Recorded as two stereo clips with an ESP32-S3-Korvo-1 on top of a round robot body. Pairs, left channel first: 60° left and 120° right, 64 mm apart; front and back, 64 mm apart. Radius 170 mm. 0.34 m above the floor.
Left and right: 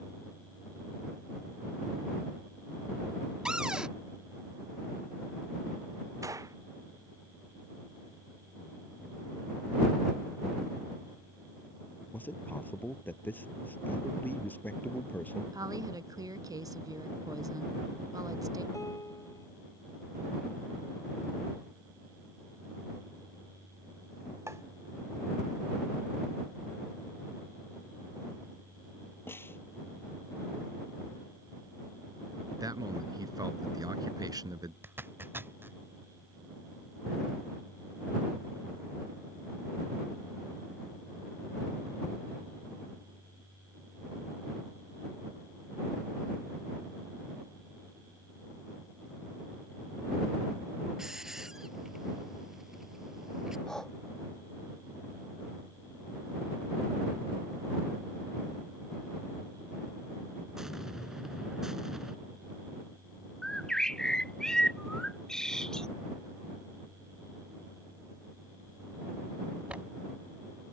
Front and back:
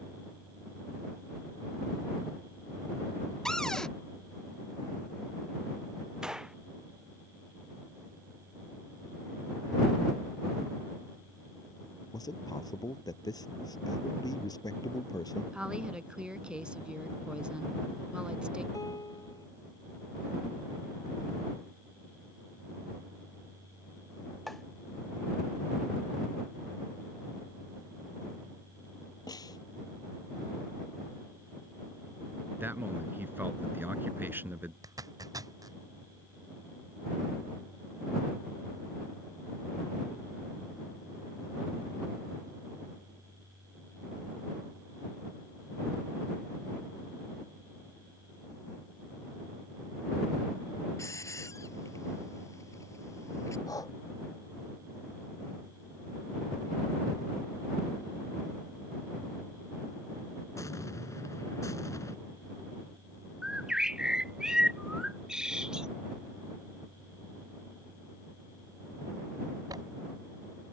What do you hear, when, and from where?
3.5 s a cupboard door: 65° right
6.2 s a gunshot: 100° right
12.1 s a man speaking: straight ahead
15.5 s a woman speaking: 105° right
18.7 s a piano: 25° left
24.5 s a pop: 85° right
29.3 s a snare drum: 5° left
32.6 s a man speaking: 125° right
34.8 s a zipper: 170° right
51.0 s a hiss: 40° right
53.7 s breathing: 20° right
60.6 s an explosion: 35° right
63.4 s a bird: 120° left
69.7 s a zipper: 170° left